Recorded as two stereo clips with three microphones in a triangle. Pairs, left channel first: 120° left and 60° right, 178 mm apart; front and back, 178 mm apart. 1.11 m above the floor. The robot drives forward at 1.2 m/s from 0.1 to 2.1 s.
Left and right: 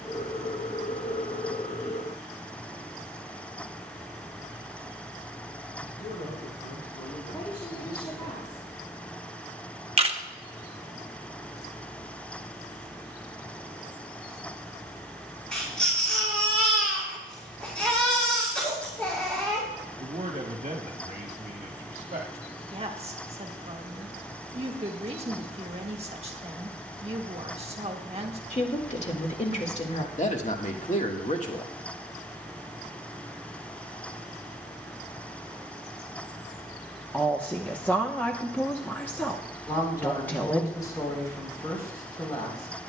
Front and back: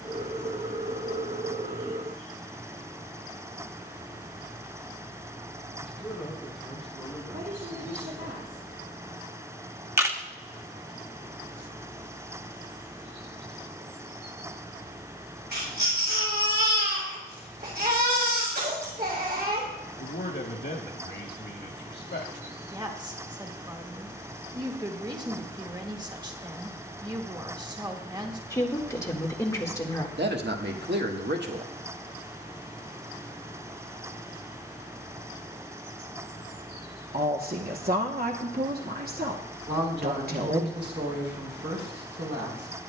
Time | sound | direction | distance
5.8 | a man speaking | 90° left | 7 m
7.3 | a woman speaking | 175° right | 2.5 m
10.0 | a camera shutter | 110° right | 0.9 m
15.5 | a baby crying | 155° right | 6 m
20.0 | a man speaking | 15° right | 1.2 m
22.7 | a woman speaking | 115° right | 1.5 m
28.5 | a woman speaking | 75° left | 1.7 m
30.2 | a man speaking | 170° left | 1.4 m
37.1 | a woman speaking | 160° right | 0.9 m
39.7 | a man speaking | 170° right | 3.5 m